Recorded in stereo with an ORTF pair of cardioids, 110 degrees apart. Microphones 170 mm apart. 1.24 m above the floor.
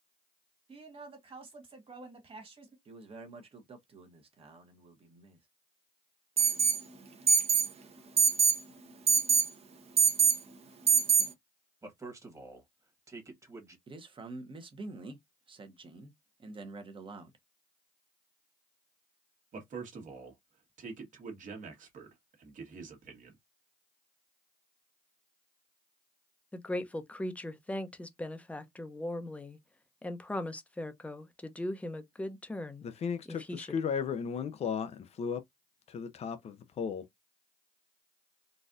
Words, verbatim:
Do you know the cowslips that grow in the pastures? She was very much looked up to in this town and will be missed. But first of all, take it to a... It is from Miss Bingley, said Jane, and then read it aloud. But first of all, take it to a gem expert and get his opinion. The grateful creature thanked his benefactor warmly and promised Ferko to do him a good turn. The phoenix took the should... screwdriver in one claw and flew up to the top of the pole.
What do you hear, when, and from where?
0.7 s a woman speaking: 35° right, 1.9 m
2.9 s a man speaking: 35° right, 1.1 m
6.4 s an alarm: 40° right, 0.8 m
11.8 s a man speaking: 20° right, 1.4 m
13.9 s a man speaking: 30° right, 1.0 m
19.5 s a man speaking: 50° right, 1.3 m
26.5 s a woman speaking: 5° left, 0.7 m
32.8 s a man speaking: 40° left, 0.5 m